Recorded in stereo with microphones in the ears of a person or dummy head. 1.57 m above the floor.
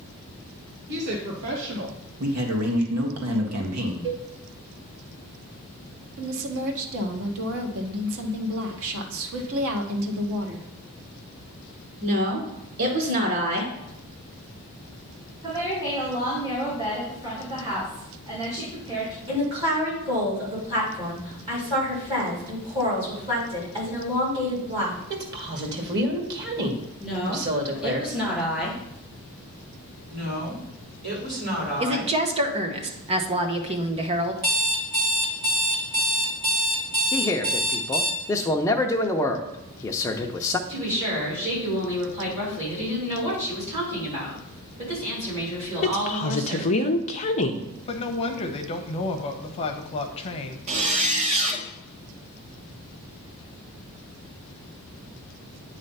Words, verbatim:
He's a professional. We had arranged no plan of campaign. From the submerged dome, a door opened and something black shot swiftly out into the water. No, it was not I. Hilary made a long, narrow bed at the front of the house, and then she prepared to... In the clarid gold of the platform, I saw her fez and corals reflected as an elongated block. It's positively uncanny, no, Priscilla declared. It was not I. No, it was not I. Is it jest or earnest? Asked Lottie, appealing to Harold. See here, good people. This will never do in the world, he asserted with some... To be sure, Sheku only replied roughly that he didn't know what she was talking about. But this answer made her feel it's all positively uncanny. But no wonder they don't know about the five o'clock train.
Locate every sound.
0.9 s a woman speaking: 55° right (ahead or behind), 1.5 m; by 2.0 s 70° right (ahead or behind), 0.9 m
2.2 s a man speaking: 80° right, 1.6 m
4.0 s a cowbell: 20° right (ahead or behind), 1.7 m
6.2 s a woman speaking: 75° right (ahead or behind), 1.3 m
12.0 s a woman speaking: 50° right (ahead or behind), 1.9 m
15.4 s a woman speaking: 20° right (ahead or behind), 2.5 m
19.3 s a woman speaking: 25° right (ahead or behind), 4 m
25.1 s a woman speaking: 55° right (ahead or behind), 1.7 m
27.0 s a woman speaking: 5° right (ahead or behind), 3.5 m
30.1 s a woman speaking: 50° right (ahead or behind), 3 m
31.8 s a woman speaking: 30° right (ahead or behind), 0.8 m
34.4 s an alarm clock: 20° right (ahead or behind), 1.2 m
37.1 s a man speaking: 15° left (ahead or behind), 0.6 m
40.7 s a woman speaking: 25° right (ahead or behind), 4.5 m
45.8 s a woman speaking: 35° left (ahead or behind), 0.7 m
47.9 s a woman speaking: 30° left (ahead or behind), 1.0 m
50.7 s a zipper: 40° right (ahead or behind), 0.9 m